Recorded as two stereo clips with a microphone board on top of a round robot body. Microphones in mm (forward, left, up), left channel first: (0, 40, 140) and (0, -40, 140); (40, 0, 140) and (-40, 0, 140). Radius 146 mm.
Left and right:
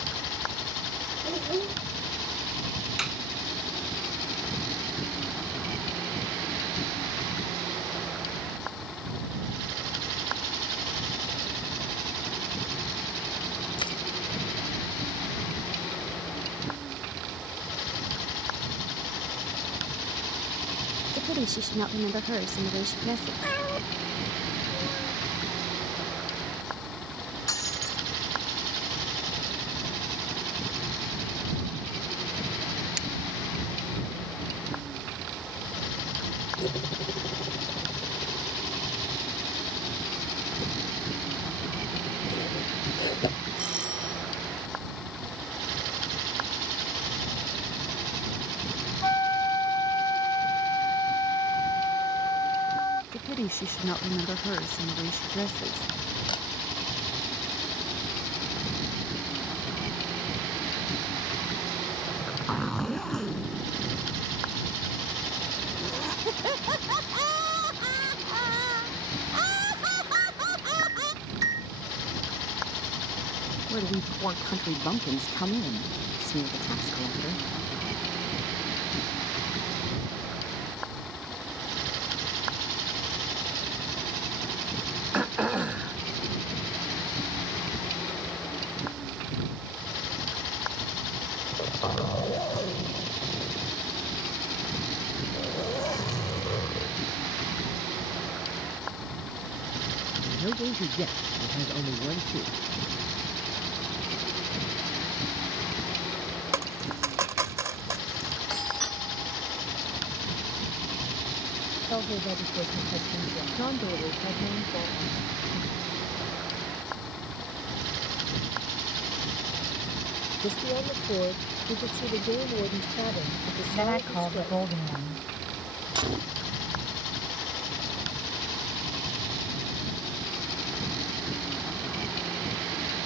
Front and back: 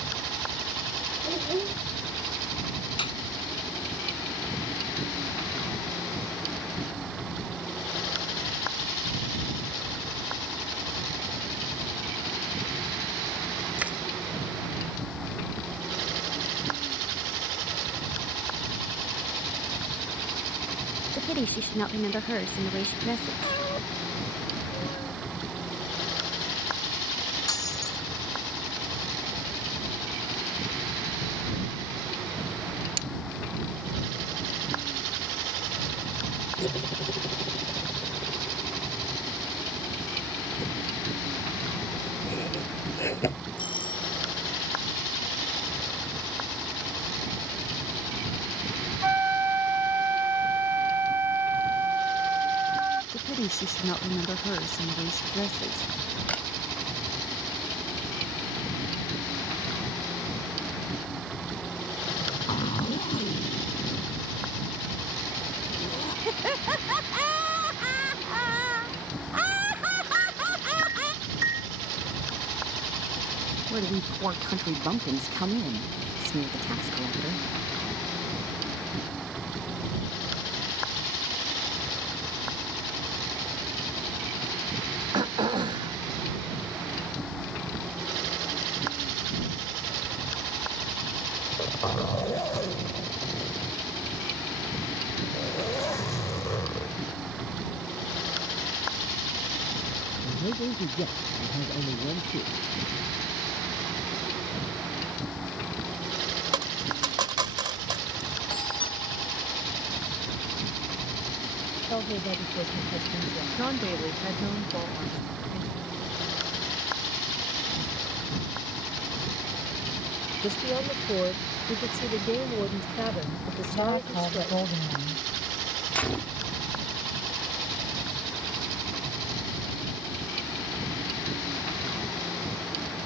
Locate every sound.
1.2 s a child speaking: 135° right
3.0 s a clap: 5° right
13.8 s crushing: 105° left
21.1 s a woman speaking: 65° right
23.4 s a cat meowing: 20° left
27.5 s breaking glass: 40° left
33.0 s breaking glass: 170° right
36.6 s cutlery clinking: 55° left
43.6 s a doorbell: 10° right
49.0 s a flute: 120° left
53.1 s a woman speaking: 35° left
56.3 s a camera shutter: 70° left
62.1 s a zipper: 5° left
66.2 s laughter: 115° right
70.1 s a microwave: 130° right
73.7 s a woman speaking: 135° left
85.1 s throat clearing: 165° right
91.4 s a zipper: 50° left
100.2 s a man speaking: 15° left
106.5 s a dropped coin: 145° right
108.5 s a doorbell: 5° left
111.9 s a woman speaking: 35° left
113.5 s a woman speaking: 100° left
120.4 s a woman speaking: 80° left
123.7 s a woman speaking: 20° left
126.0 s a gunshot: 75° right